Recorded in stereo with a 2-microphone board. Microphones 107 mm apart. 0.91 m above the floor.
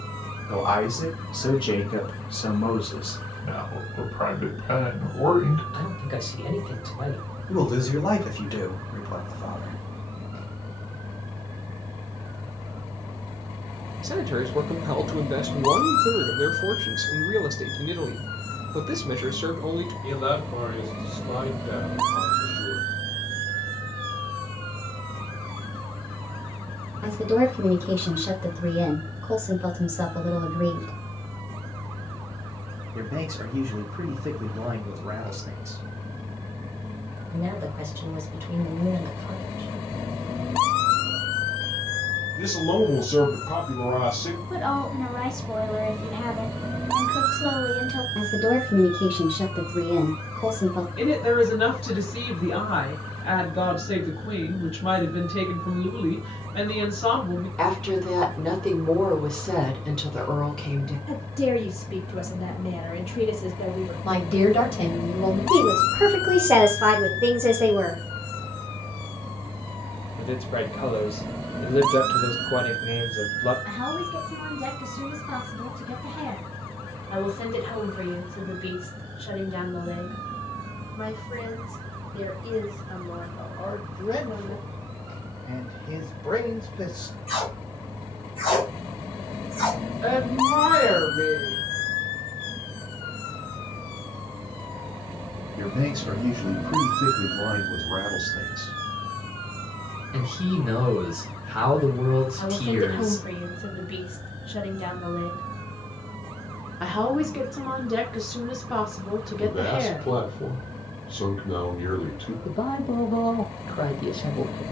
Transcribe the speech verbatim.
So Isaac, so Jacob, so Moses. Now, a private pen or ink. I don't think I see anything tonight. You will lose your life if you do, replied the father. Senators were compelled to invest one-third of their fortunes in real estate in Italy, but this measure served only to... Yeah, that part is slide down on the shore. As the door of communication shut the three in, Coulson felt himself a little aggrieved. Your banks are usually pretty thickly lined with rattlesnakes. And now the question was between the moon and the cottage. This alone will serve to popularize soup. Put all in a rice boiler if you haven't, and cook slowly until... As the door of communication shut the three in, Coulson felt... In it there is enough to deceive the eye. Add God Save the Queen, which might have been taken from Lully, and the ensemble... After that, nothing more was said until the Earl came down. How dare you speak to us in that manner and treat us as though we were... My dear D'Artagnan, you will... He was perfectly satisfied with things as they were. With its bright colors, it lived up to those poetic names of blood. I always get some on deck as soon as possible to get the hair. I will send it home for you, said the beast, shutting down the lid. My friends, there is a marvel. Are driven, and his brains fist. Admire me. Your banks are usually pretty thickly lined with rattlesnakes. And he knows how the world's tears... I will tears. Send it home for you, said the beast, shutting down the lid. I always get some on deck as soon as possible to get the, the hair. The vast platform, sunk now nearly to... The Bible, cried the assembled...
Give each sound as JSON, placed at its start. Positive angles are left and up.
{"t": 0.5, "sound": "a man speaking", "side_deg": 25, "distance_m": 1.1}
{"t": 3.4, "sound": "a man speaking", "side_deg": 65, "distance_m": 1.5}
{"t": 5.7, "sound": "a man speaking", "side_deg": 55, "distance_m": 1.1}
{"t": 7.5, "sound": "a man speaking", "side_deg": 35, "distance_m": 0.9}
{"t": 14.0, "sound": "a man speaking", "side_deg": -40, "distance_m": 0.5}
{"t": 20.0, "sound": "a man speaking", "side_deg": 45, "distance_m": 1.1}
{"t": 27.0, "sound": "a woman speaking", "side_deg": -20, "distance_m": 1.0}
{"t": 33.0, "sound": "a man speaking", "side_deg": -30, "distance_m": 0.6}
{"t": 37.3, "sound": "a woman speaking", "side_deg": -20, "distance_m": 1.0}
{"t": 42.4, "sound": "a man speaking", "side_deg": 25, "distance_m": 0.8}
{"t": 44.5, "sound": "a woman speaking", "side_deg": 5, "distance_m": 0.9}
{"t": 48.1, "sound": "a woman speaking", "side_deg": 20, "distance_m": 0.6}
{"t": 51.0, "sound": "a woman speaking", "side_deg": 60, "distance_m": 1.4}
{"t": 57.6, "sound": "a woman speaking", "side_deg": 5, "distance_m": 1.0}
{"t": 61.1, "sound": "a woman speaking", "side_deg": 70, "distance_m": 1.3}
{"t": 64.0, "sound": "a woman speaking", "side_deg": 70, "distance_m": 1.4}
{"t": 65.5, "sound": "a woman speaking", "side_deg": -20, "distance_m": 0.7}
{"t": 70.2, "sound": "a man speaking", "side_deg": 65, "distance_m": 0.7}
{"t": 73.7, "sound": "a woman speaking", "side_deg": -10, "distance_m": 1.4}
{"t": 77.1, "sound": "a woman speaking", "side_deg": 60, "distance_m": 1.3}
{"t": 81.0, "sound": "a woman speaking", "side_deg": 30, "distance_m": 1.2}
{"t": 83.6, "sound": "a man speaking", "side_deg": 40, "distance_m": 1.0}
{"t": 87.3, "sound": "tape being pulled", "side_deg": 60, "distance_m": 1.4}
{"t": 90.0, "sound": "a woman speaking", "side_deg": 25, "distance_m": 1.1}
{"t": 95.6, "sound": "a man speaking", "side_deg": -45, "distance_m": 0.8}
{"t": 100.1, "sound": "a man speaking", "side_deg": -10, "distance_m": 1.3}
{"t": 102.4, "sound": "a woman speaking", "side_deg": 60, "distance_m": 0.8}
{"t": 106.8, "sound": "a woman speaking", "side_deg": 0, "distance_m": 0.7}
{"t": 109.4, "sound": "a man speaking", "side_deg": 50, "distance_m": 1.1}
{"t": 112.5, "sound": "a man speaking", "side_deg": 45, "distance_m": 0.5}